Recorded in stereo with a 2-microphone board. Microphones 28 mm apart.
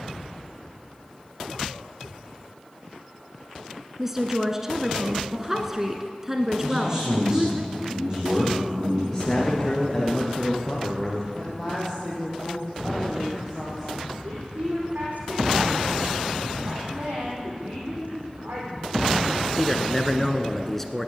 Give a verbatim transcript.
Mister George Cheverton of High Street, Tunbridge Wells, who is the stabbing her at a much little father road. And lastly, with old utterly Peter had never known one of these four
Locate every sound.
4.0 s a woman speaking: 15° right (ahead or behind), 1.1 m
6.6 s a man speaking: 25° right (ahead or behind), 7 m
9.1 s a man speaking: 15° left (ahead or behind), 1.8 m
11.3 s a woman speaking: centre (ahead or behind), 3.5 m
14.2 s a woman speaking: 65° right (ahead or behind), 6 m
19.6 s a man speaking: 10° left (ahead or behind), 1.1 m